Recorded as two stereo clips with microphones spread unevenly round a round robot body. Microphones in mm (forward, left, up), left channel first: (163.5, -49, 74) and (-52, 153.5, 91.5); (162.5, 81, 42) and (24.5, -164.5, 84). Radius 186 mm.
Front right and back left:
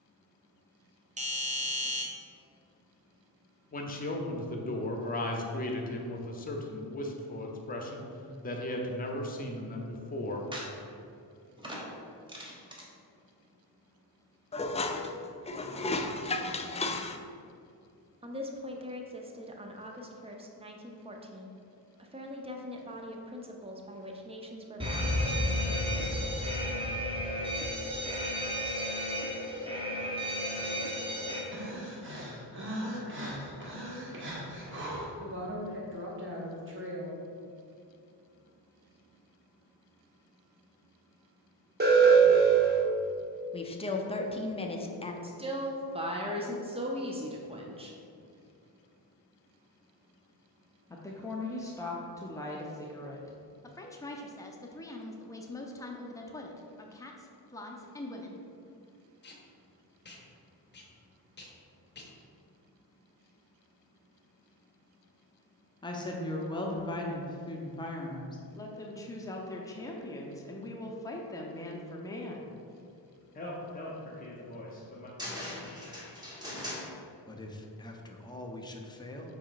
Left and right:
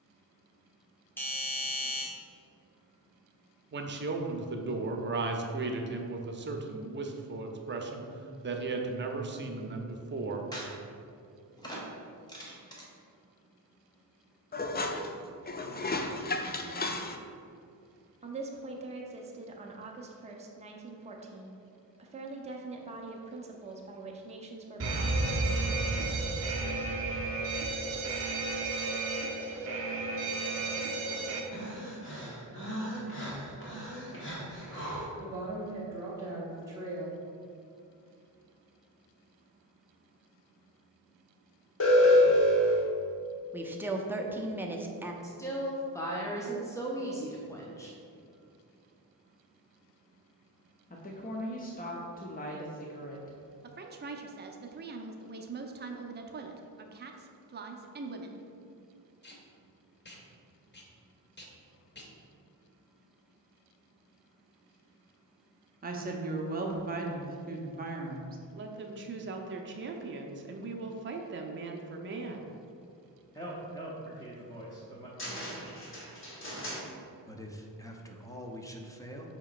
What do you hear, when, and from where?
1.2 s a doorbell: 105° left, 1.1 m
3.7 s a man speaking: 80° right, 0.8 m
10.5 s a crack: 80° left, 1.4 m
14.5 s dishes clattering: 20° left, 0.6 m
18.2 s a woman speaking: 175° right, 0.7 m
24.8 s an alarm: 155° right, 0.8 m
31.5 s breathing: 90° left, 1.7 m
35.2 s a woman speaking: 155° left, 1.1 m
41.8 s an alarm: 80° left, 1.3 m
43.5 s a woman speaking: 25° right, 0.7 m
45.2 s a woman speaking: 90° left, 0.7 m
50.9 s a woman speaking: 30° left, 0.8 m
53.6 s a woman speaking: 100° right, 0.7 m
59.2 s tape being pulled: 10° left, 1.1 m
65.8 s a woman speaking: 85° right, 0.8 m
68.5 s a woman speaking: 105° right, 0.7 m
73.3 s a man speaking: straight ahead, 1.0 m
75.2 s a cupboard door: 60° left, 2.0 m
77.3 s a man speaking: 10° left, 0.8 m